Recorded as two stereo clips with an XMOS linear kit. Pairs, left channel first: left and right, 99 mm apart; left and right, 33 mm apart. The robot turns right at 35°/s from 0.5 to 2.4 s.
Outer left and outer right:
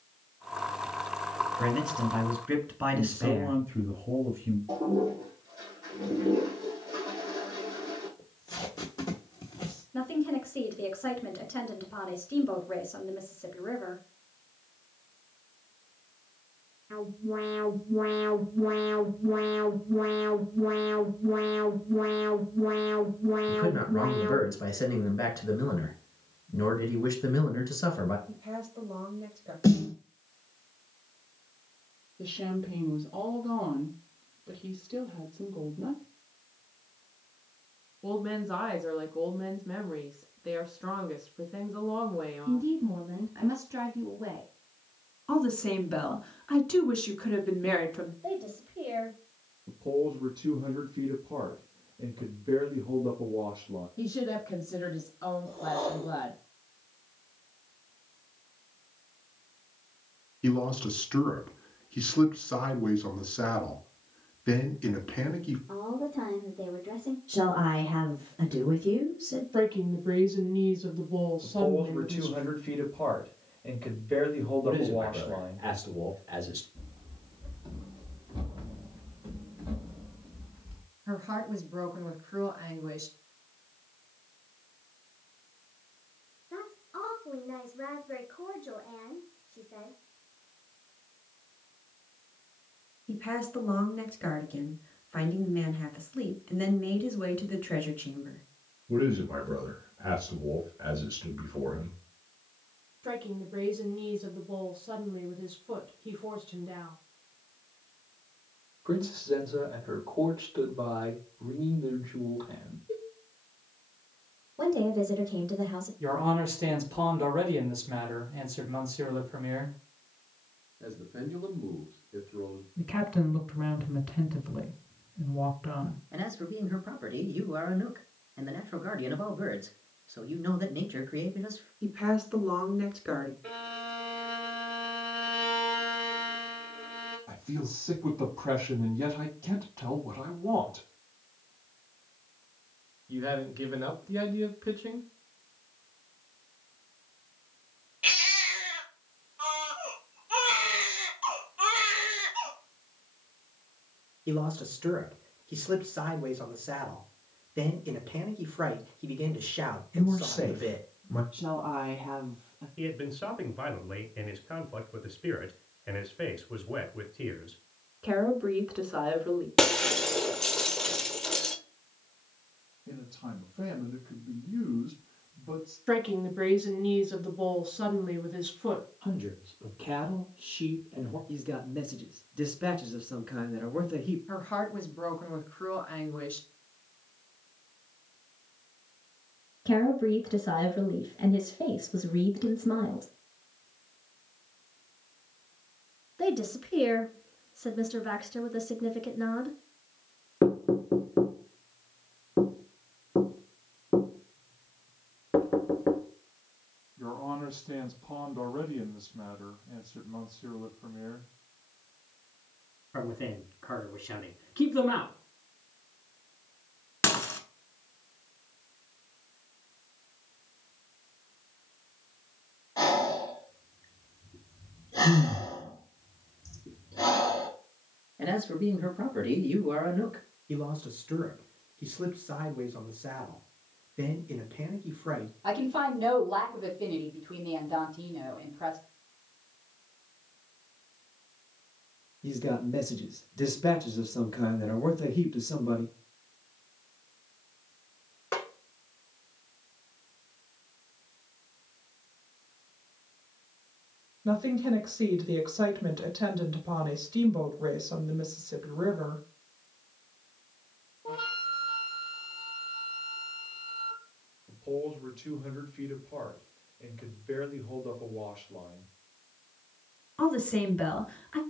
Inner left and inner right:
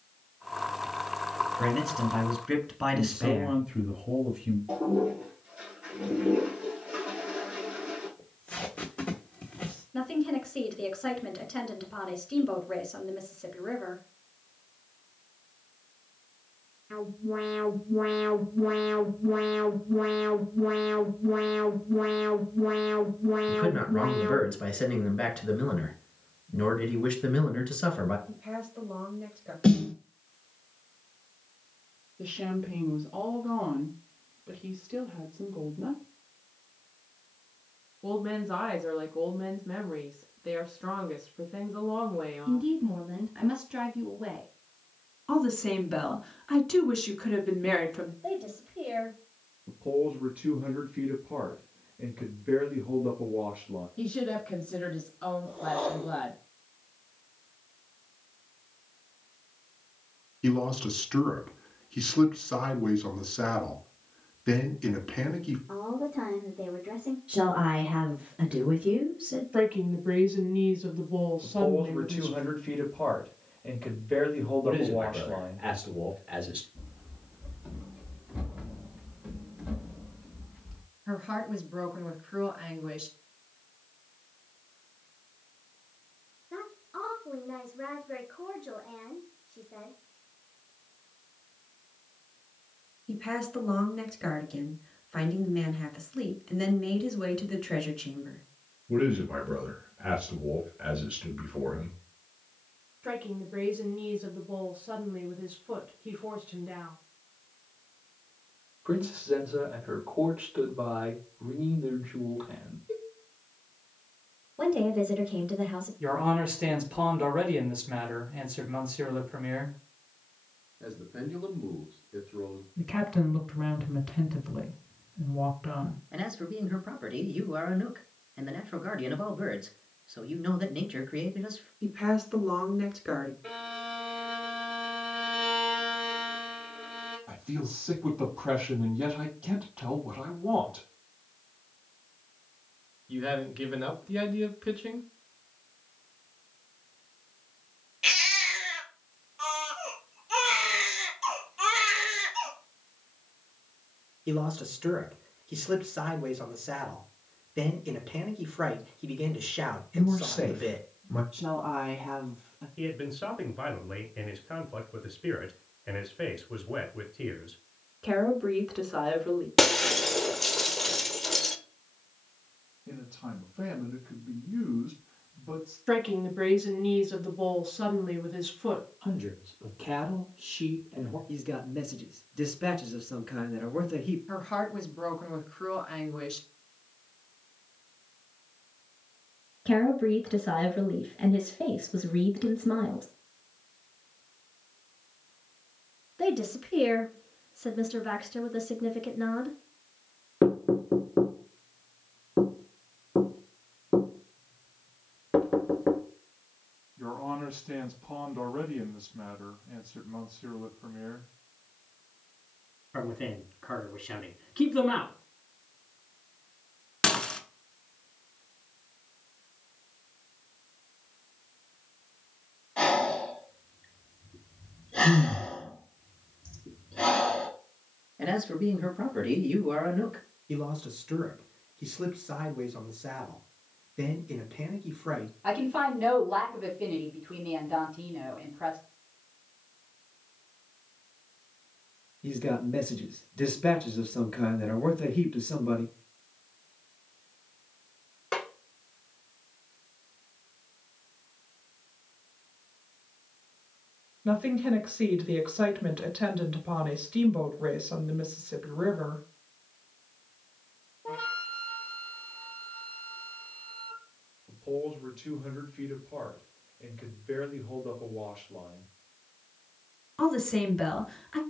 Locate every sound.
1.6 s a man speaking: 5° right (ahead or behind), 1.2 m; by 3.6 s 15° right (ahead or behind), 1.2 m
3.0 s a man speaking: 20° right (ahead or behind), 1.1 m
4.7 s a toilet flushing: 35° right (ahead or behind), 2.5 m
8.2 s tape being pulled: 40° left (ahead or behind), 1.4 m
9.9 s a woman speaking: 25° left (ahead or behind), 1.3 m
16.9 s an alarm: 25° right (ahead or behind), 2.5 m
23.5 s a man speaking: 35° left (ahead or behind), 1.4 m
28.3 s a woman speaking: 40° right (ahead or behind), 3.5 m
29.6 s a snare drum: 30° left (ahead or behind), 0.8 m
32.2 s a woman speaking: 30° right (ahead or behind), 3 m
38.0 s a woman speaking: 5° right (ahead or behind), 1.1 m
42.5 s a woman speaking: 25° right (ahead or behind), 1.2 m
45.3 s a woman speaking: 10° left (ahead or behind), 1.3 m
48.2 s a woman speaking: 25° right (ahead or behind), 3.5 m
49.7 s a man speaking: 45° right (ahead or behind), 2 m
54.0 s a woman speaking: 30° left (ahead or behind), 1.4 m
55.5 s a whoosh: 35° right (ahead or behind), 3 m
60.4 s a man speaking: 15° left (ahead or behind), 1.1 m
65.7 s a woman speaking: 30° right (ahead or behind), 3 m
67.3 s a woman speaking: 35° right (ahead or behind), 1.7 m
69.5 s a woman speaking: 45° right (ahead or behind), 3 m
71.4 s a man speaking: 10° left (ahead or behind), 2.5 m
74.6 s a man speaking: 35° right (ahead or behind), 2.5 m
76.8 s running footsteps: 50° right (ahead or behind), 3 m; by 80.8 s 10° right (ahead or behind), 1.9 m
81.1 s a woman speaking: 35° right (ahead or behind), 1.6 m
86.5 s a woman speaking: 15° left (ahead or behind), 2 m
93.1 s a woman speaking: 20° left (ahead or behind), 1.5 m
98.9 s a man speaking: 30° right (ahead or behind), 1.7 m
103.0 s a woman speaking: 45° right (ahead or behind), 1.9 m
108.8 s a man speaking: 45° right (ahead or behind), 3 m
112.9 s a cowbell: 45° right (ahead or behind), 2.5 m
114.6 s a woman speaking: 35° right (ahead or behind), 1.5 m
116.0 s a man speaking: 35° right (ahead or behind), 2.5 m
120.8 s a man speaking: 30° right (ahead or behind), 1.8 m
122.8 s a woman speaking: 10° left (ahead or behind), 1.4 m
126.1 s a man speaking: 25° right (ahead or behind), 1.2 m
131.8 s a woman speaking: 10° right (ahead or behind), 1.1 m
133.4 s a violin: 10° left (ahead or behind), 2.0 m
137.3 s a man speaking: 35° right (ahead or behind), 3.5 m
143.1 s a man speaking: 30° right (ahead or behind), 1.4 m
148.0 s a baby crying: 15° right (ahead or behind), 1.7 m
154.3 s a man speaking: 20° right (ahead or behind), 2 m
159.9 s a man speaking: 20° left (ahead or behind), 1.8 m
161.3 s a woman speaking: 15° right (ahead or behind), 3.5 m
162.8 s a man speaking: 5° left (ahead or behind), 1.2 m
168.0 s a woman speaking: 10° right (ahead or behind), 1.0 m
169.6 s breaking glass: 5° left (ahead or behind), 0.8 m
172.9 s a man speaking: 50° right (ahead or behind), 3 m
175.9 s a woman speaking: 10° right (ahead or behind), 2 m
179.0 s a man speaking: 15° right (ahead or behind), 3.5 m
181.3 s a man speaking: 10° right (ahead or behind), 1.2 m
184.3 s a woman speaking: 15° left (ahead or behind), 1.1 m
189.7 s a woman speaking: 35° left (ahead or behind), 1.9 m
196.2 s a woman speaking: centre (ahead or behind), 1.2 m
200.4 s knocking: 20° left (ahead or behind), 1.5 m
207.0 s a man speaking: 45° right (ahead or behind), 3 m
212.9 s a man speaking: 25° left (ahead or behind), 1.8 m
217.0 s dishes clattering: 25° left (ahead or behind), 0.8 m
222.8 s breathing: 35° left (ahead or behind), 1.5 m
228.2 s a man speaking: 20° right (ahead or behind), 2.5 m
230.5 s a man speaking: 20° right (ahead or behind), 1.8 m
235.4 s a woman speaking: 50° right (ahead or behind), 3.5 m
242.2 s a man speaking: 40° left (ahead or behind), 1.6 m
248.3 s a snare drum: 25° left (ahead or behind), 1.3 m
254.2 s a woman speaking: 40° right (ahead or behind), 1.5 m
261.1 s a flute: 55° left (ahead or behind), 0.7 m
264.5 s a man speaking: centre (ahead or behind), 2.5 m
270.2 s a woman speaking: 15° left (ahead or behind), 1.3 m